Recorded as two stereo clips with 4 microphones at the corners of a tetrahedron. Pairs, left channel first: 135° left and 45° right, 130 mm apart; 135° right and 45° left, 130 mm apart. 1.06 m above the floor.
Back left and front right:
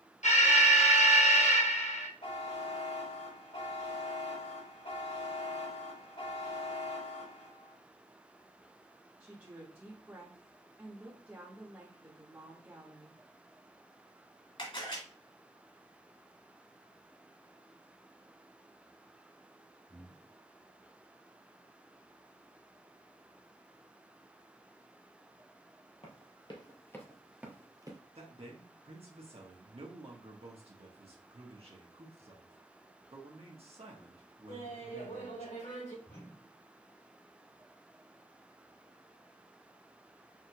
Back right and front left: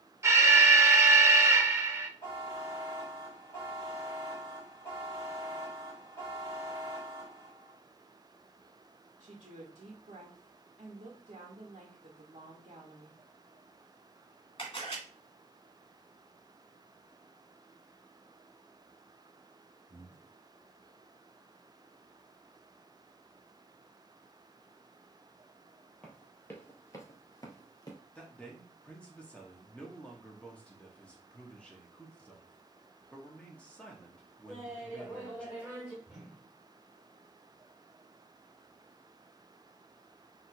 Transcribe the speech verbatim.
She drew a deep breath and looked down the length of the long gallery. That day, Prince Vasily no longer boasted of his protégé Kutuzov, but remained silent when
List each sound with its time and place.
0.2 s an alarm: 115° left, 0.9 m
2.2 s a buzzer: 155° left, 3 m
9.2 s a woman speaking: 20° left, 1.4 m
14.6 s a camera shutter: straight behind, 2 m
19.9 s breathing: 80° right, 1.1 m
26.0 s running footsteps: 150° left, 1.6 m; by 28.0 s 85° right, 1.4 m
28.1 s a man speaking: 55° right, 1.1 m
34.5 s laughter: 125° left, 2.5 m
36.0 s a whoosh: 130° left, 2.5 m